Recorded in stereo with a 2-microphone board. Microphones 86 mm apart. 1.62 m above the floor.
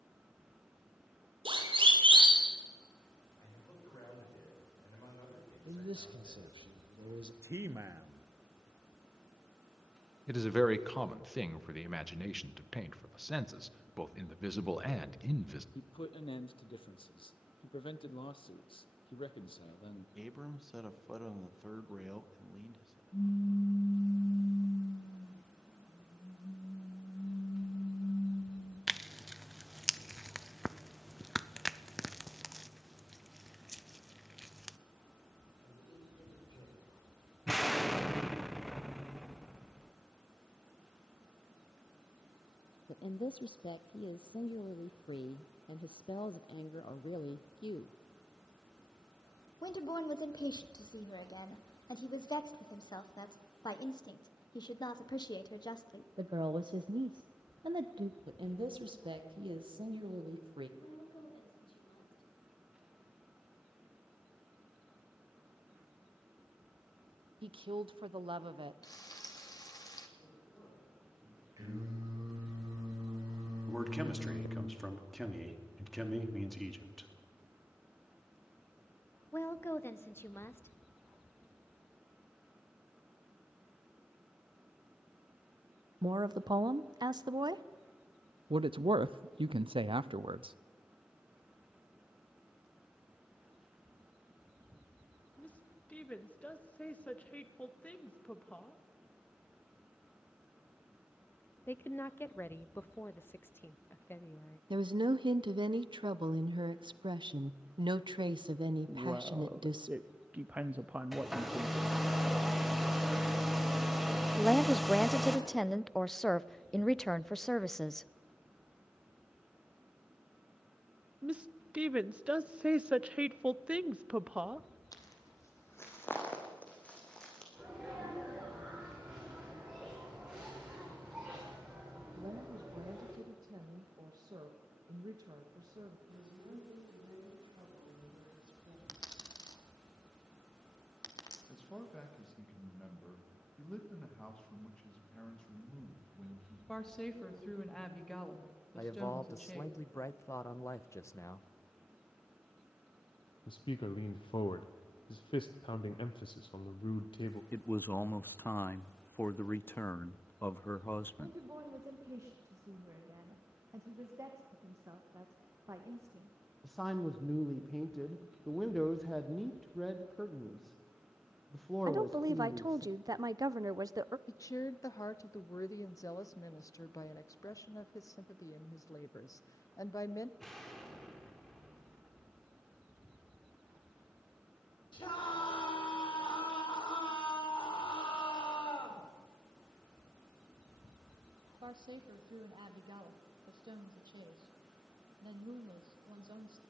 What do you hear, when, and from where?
1.4 s a siren: 90° right, 5.5 m; by 2.5 s 85° right, 5.5 m
3.4 s a man speaking: 40° left (ahead or behind), 8 m
5.7 s a man speaking: 75° right (ahead or behind), 1.6 m
7.4 s a man speaking: 30° right (ahead or behind), 0.9 m
10.3 s a man speaking: centre (ahead or behind), 1.0 m
15.8 s a man speaking: 90° left, 1.1 m
20.1 s a man speaking: 5° right (ahead or behind), 1.1 m
23.1 s a pop: 50° left (ahead or behind), 2.5 m
28.9 s tearing paper: 5° left (ahead or behind), 0.6 m
35.6 s a man speaking: 70° left (ahead or behind), 7 m
37.5 s an explosion: centre (ahead or behind), 1.0 m
42.9 s a woman speaking: 75° left (ahead or behind), 0.5 m
49.6 s a woman speaking: 55° left (ahead or behind), 1.3 m
56.2 s a woman speaking: 60° right (ahead or behind), 0.8 m
58.3 s a woman speaking: 75° right (ahead or behind), 1.7 m
60.8 s a woman speaking: 80° left, 5 m
67.4 s a woman speaking: 80° right, 0.7 m
68.8 s frying: 45° left (ahead or behind), 2.5 m
70.2 s a man speaking: 30° left (ahead or behind), 8 m
71.6 s singing: 35° right (ahead or behind), 8 m
73.7 s a man speaking: centre (ahead or behind), 2.5 m
79.3 s a woman speaking: 30° left (ahead or behind), 1.1 m
86.0 s a woman speaking: 55° right (ahead or behind), 0.7 m
88.5 s a man speaking: 85° right, 0.6 m
95.4 s a woman speaking: 15° left (ahead or behind), 1.9 m
101.7 s a woman speaking: 25° left (ahead or behind), 0.7 m
104.7 s a woman speaking: 65° right (ahead or behind), 0.9 m
108.9 s a man speaking: 15° right (ahead or behind), 0.6 m
111.1 s a hair dryer: centre (ahead or behind), 2.5 m
114.4 s a woman speaking: 5° left (ahead or behind), 0.5 m
121.2 s a woman speaking: 15° right (ahead or behind), 0.6 m
124.9 s footsteps: 45° left (ahead or behind), 3 m; by 127.5 s 10° left (ahead or behind), 5 m
127.5 s a sneeze: 10° right (ahead or behind), 5.5 m
132.1 s a woman speaking: 50° right (ahead or behind), 2.0 m
136.1 s a woman speaking: 65° right (ahead or behind), 8 m
138.9 s a dropped coin: 55° left (ahead or behind), 1.8 m
141.5 s a man speaking: 10° left (ahead or behind), 2.5 m
146.7 s a woman speaking: 5° left (ahead or behind), 3 m
148.8 s a man speaking: 35° left (ahead or behind), 1.0 m
153.5 s a man speaking: 75° left (ahead or behind), 0.8 m
157.5 s a man speaking: 25° left (ahead or behind), 0.6 m
161.2 s a woman speaking: 35° right (ahead or behind), 1.8 m
166.6 s a man speaking: centre (ahead or behind), 1.2 m
171.9 s a woman speaking: 45° right (ahead or behind), 0.7 m
174.3 s a woman speaking: 40° left (ahead or behind), 0.9 m
180.4 s an explosion: 5° left (ahead or behind), 3.5 m
184.9 s a scream: 70° left (ahead or behind), 6 m
191.6 s a woman speaking: 60° right (ahead or behind), 2.0 m